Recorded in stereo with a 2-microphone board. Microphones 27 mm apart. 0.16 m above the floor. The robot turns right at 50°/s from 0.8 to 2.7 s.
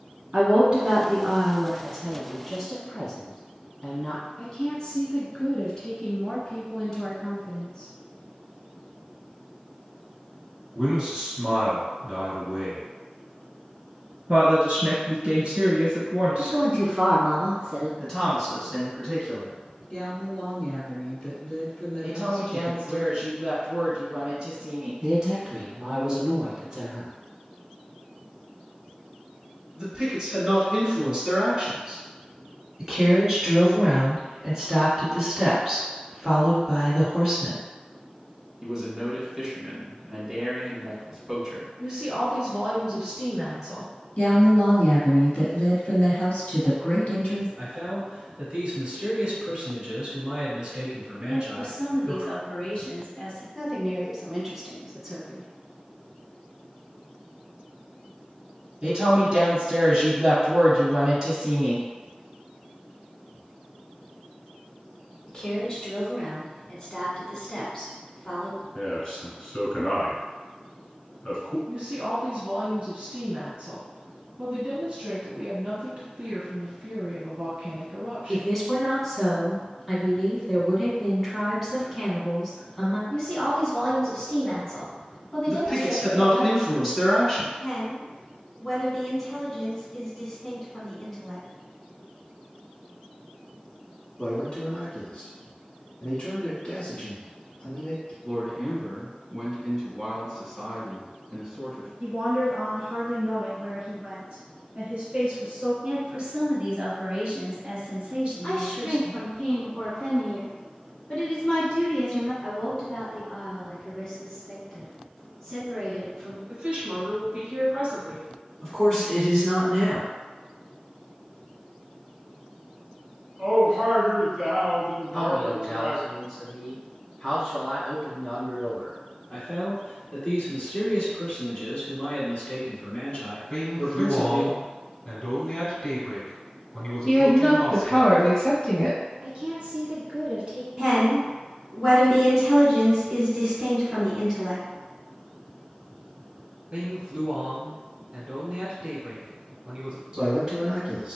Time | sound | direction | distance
0.3 | a woman speaking | 30° right (ahead or behind) | 1.2 m
1.8 | a woman speaking | 15° right (ahead or behind) | 1.0 m
4.4 | a woman speaking | 20° left (ahead or behind) | 1.5 m
10.8 | a man speaking | 15° right (ahead or behind) | 1.9 m
14.3 | a woman speaking | 45° right (ahead or behind) | 1.8 m
16.4 | a woman speaking | 40° right (ahead or behind) | 1.3 m
18.0 | a man speaking | 20° left (ahead or behind) | 1.7 m
19.9 | a woman speaking | 40° left (ahead or behind) | 1.4 m
22.0 | a woman speaking | 25° right (ahead or behind) | 1.1 m
25.0 | a man speaking | 15° right (ahead or behind) | 1.2 m
29.8 | a man speaking | 25° right (ahead or behind) | 1.6 m
32.8 | a woman speaking | 15° right (ahead or behind) | 1.7 m
38.6 | a man speaking | 10° right (ahead or behind) | 1.1 m
41.8 | a woman speaking | centre (ahead or behind) | 1.8 m
44.2 | a woman speaking | 55° left (ahead or behind) | 1.8 m
47.6 | a man speaking | 25° right (ahead or behind) | 1.7 m
51.2 | a woman speaking | 40° left (ahead or behind) | 1.6 m
53.5 | a woman speaking | 5° right (ahead or behind) | 1.1 m
58.8 | a woman speaking | 20° right (ahead or behind) | 1.8 m
65.3 | a woman speaking | 30° left (ahead or behind) | 1.4 m
68.8 | a man speaking | 30° left (ahead or behind) | 1.7 m
71.7 | a woman speaking | 35° right (ahead or behind) | 1.9 m
78.3 | a woman speaking | 5° left (ahead or behind) | 1.1 m
83.1 | a woman speaking | 25° left (ahead or behind) | 1.6 m
85.5 | a man speaking | 5° left (ahead or behind) | 1.7 m
87.6 | a woman speaking | 10° left (ahead or behind) | 1.0 m
94.2 | a man speaking | 30° left (ahead or behind) | 1.2 m
98.2 | a man speaking | 15° right (ahead or behind) | 1.3 m
102.0 | a woman speaking | 40° right (ahead or behind) | 1.8 m
105.8 | a woman speaking | 25° right (ahead or behind) | 1.6 m
108.4 | a woman speaking | 25° left (ahead or behind) | 1.5 m
112.4 | a woman speaking | 20° left (ahead or behind) | 1.7 m
116.5 | a woman speaking | 35° right (ahead or behind) | 1.3 m
118.6 | a man speaking | 20° left (ahead or behind) | 1.7 m
123.4 | a man speaking | 20° right (ahead or behind) | 1.5 m
125.1 | a man speaking | 5° left (ahead or behind) | 1.2 m
129.3 | a man speaking | 40° left (ahead or behind) | 1.7 m
133.5 | a man speaking | 20° left (ahead or behind) | 1.3 m
137.1 | a woman speaking | 15° left (ahead or behind) | 1.5 m
139.2 | a woman speaking | 40° right (ahead or behind) | 1.2 m
140.8 | a woman speaking | 5° left (ahead or behind) | 1.6 m
146.7 | a man speaking | 40° right (ahead or behind) | 1.7 m
150.1 | a man speaking | 15° right (ahead or behind) | 1.5 m